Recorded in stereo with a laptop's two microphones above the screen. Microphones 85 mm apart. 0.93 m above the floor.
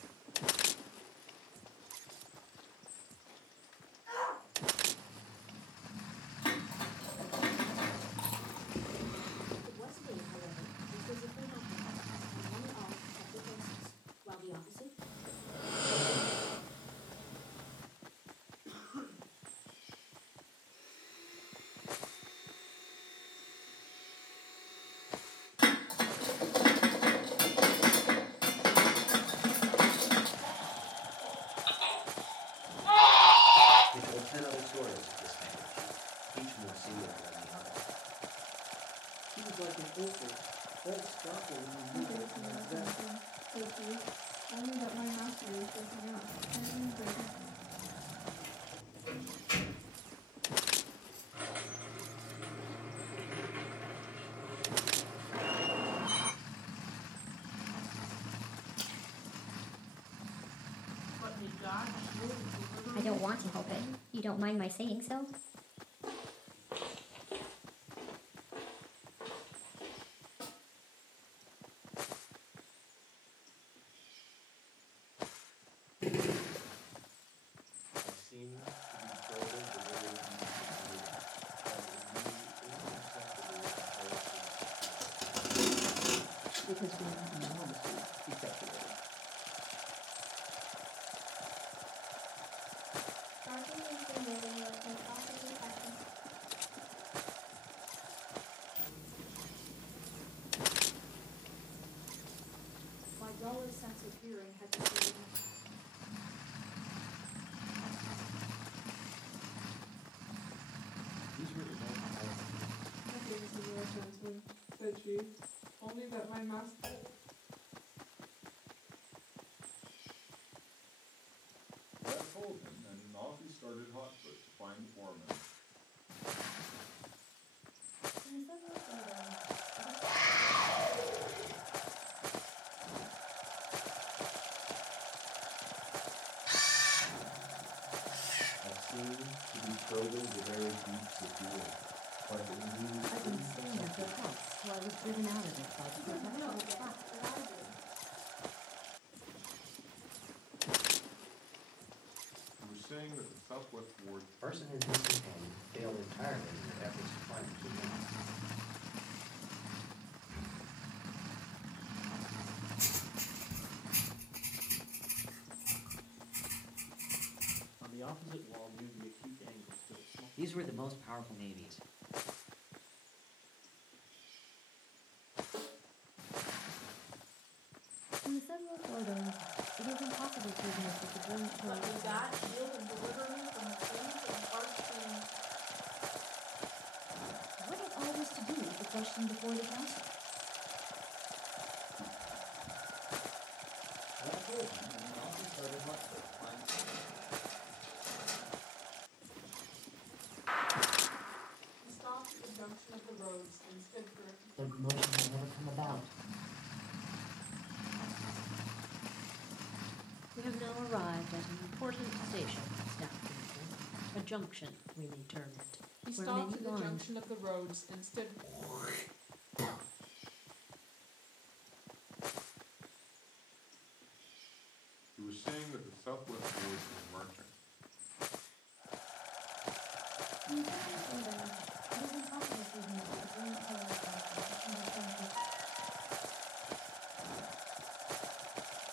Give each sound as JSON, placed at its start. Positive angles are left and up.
{"t": 4.1, "sound": "a shout", "side_deg": 50, "distance_m": 3.0}
{"t": 6.4, "sound": "dishes clattering", "side_deg": 70, "distance_m": 1.3}
{"t": 8.2, "sound": "chewing", "side_deg": 75, "distance_m": 1.5}
{"t": 9.7, "sound": "a woman speaking", "side_deg": 80, "distance_m": 3.0}
{"t": 15.0, "sound": "snoring", "side_deg": 60, "distance_m": 2.5}
{"t": 18.6, "sound": "a cough", "side_deg": -50, "distance_m": 1.8}
{"t": 20.7, "sound": "a blender", "side_deg": 65, "distance_m": 1.9}
{"t": 25.6, "sound": "dishes clattering", "side_deg": 60, "distance_m": 0.6}
{"t": 30.4, "sound": "a baby crying", "side_deg": 80, "distance_m": 4.5}
{"t": 33.9, "sound": "a man speaking", "side_deg": 35, "distance_m": 2.5}
{"t": 39.4, "sound": "a man speaking", "side_deg": 70, "distance_m": 1.6}
{"t": 41.9, "sound": "a woman speaking", "side_deg": 80, "distance_m": 5.0}
{"t": 46.3, "sound": "keys jangling", "side_deg": 75, "distance_m": 2.5}
{"t": 51.3, "sound": "a squeak", "side_deg": -20, "distance_m": 0.7}
{"t": 55.3, "sound": "an explosion", "side_deg": -30, "distance_m": 0.6}
{"t": 58.8, "sound": "a splash", "side_deg": -70, "distance_m": 1.7}
{"t": 61.2, "sound": "a woman speaking", "side_deg": 50, "distance_m": 1.7}
{"t": 63.0, "sound": "a woman speaking", "side_deg": 15, "distance_m": 0.6}
{"t": 66.0, "sound": "footsteps", "side_deg": -55, "distance_m": 1.6}
{"t": 70.4, "sound": "a snare drum", "side_deg": 60, "distance_m": 1.2}
{"t": 76.0, "sound": "a gunshot", "side_deg": 30, "distance_m": 0.8}
{"t": 78.0, "sound": "a man speaking", "side_deg": -15, "distance_m": 3.5}
{"t": 84.8, "sound": "tape being pulled", "side_deg": 0, "distance_m": 1.9}
{"t": 86.7, "sound": "a man speaking", "side_deg": 15, "distance_m": 0.7}
{"t": 93.5, "sound": "a woman speaking", "side_deg": -40, "distance_m": 2.5}
{"t": 98.8, "sound": "a hiss", "side_deg": 70, "distance_m": 2.5}
{"t": 103.2, "sound": "a woman speaking", "side_deg": -30, "distance_m": 2.5}
{"t": 105.3, "sound": "a bell", "side_deg": 50, "distance_m": 5.5}
{"t": 111.3, "sound": "a man speaking", "side_deg": -5, "distance_m": 3.0}
{"t": 113.1, "sound": "a woman speaking", "side_deg": 80, "distance_m": 3.5}
{"t": 116.8, "sound": "a clunk", "side_deg": 5, "distance_m": 1.1}
{"t": 122.0, "sound": "a man speaking", "side_deg": -45, "distance_m": 1.5}
{"t": 128.2, "sound": "a woman speaking", "side_deg": 45, "distance_m": 4.5}
{"t": 130.0, "sound": "a scream", "side_deg": 50, "distance_m": 5.5}
{"t": 136.5, "sound": "a camera shutter", "side_deg": 60, "distance_m": 1.6}
{"t": 138.6, "sound": "a man speaking", "side_deg": 85, "distance_m": 4.5}
{"t": 143.1, "sound": "a woman speaking", "side_deg": -40, "distance_m": 0.7}
{"t": 145.9, "sound": "a woman speaking", "side_deg": 70, "distance_m": 2.5}
{"t": 152.6, "sound": "a man speaking", "side_deg": -35, "distance_m": 1.2}
{"t": 154.4, "sound": "a man speaking", "side_deg": -15, "distance_m": 3.5}
{"t": 160.3, "sound": "breathing", "side_deg": 0, "distance_m": 0.6}
{"t": 162.8, "sound": "writing", "side_deg": -35, "distance_m": 1.1}
{"t": 167.8, "sound": "a man speaking", "side_deg": 55, "distance_m": 1.0}
{"t": 170.4, "sound": "a man speaking", "side_deg": 5, "distance_m": 0.8}
{"t": 175.5, "sound": "a snare drum", "side_deg": -85, "distance_m": 1.7}
{"t": 178.2, "sound": "a woman speaking", "side_deg": 15, "distance_m": 0.7}
{"t": 181.7, "sound": "a woman speaking", "side_deg": -50, "distance_m": 2.5}
{"t": 187.6, "sound": "a woman speaking", "side_deg": 5, "distance_m": 0.8}
{"t": 192.0, "sound": "a cat meowing", "side_deg": -55, "distance_m": 1.4}
{"t": 194.2, "sound": "a man speaking", "side_deg": 80, "distance_m": 4.0}
{"t": 196.7, "sound": "a cupboard door", "side_deg": 25, "distance_m": 0.9}
{"t": 200.5, "sound": "a gunshot", "side_deg": 0, "distance_m": 0.5}
{"t": 201.8, "sound": "a woman speaking", "side_deg": 70, "distance_m": 4.0}
{"t": 204.6, "sound": "a man speaking", "side_deg": -85, "distance_m": 2.0}
{"t": 210.4, "sound": "a woman speaking", "side_deg": 10, "distance_m": 0.6}
{"t": 216.1, "sound": "a woman speaking", "side_deg": -70, "distance_m": 0.8}
{"t": 218.4, "sound": "throat clearing", "side_deg": 45, "distance_m": 1.2}
{"t": 225.2, "sound": "a man speaking", "side_deg": 15, "distance_m": 1.8}
{"t": 230.5, "sound": "a woman speaking", "side_deg": 85, "distance_m": 5.0}
{"t": 235.3, "sound": "a piano", "side_deg": -45, "distance_m": 0.8}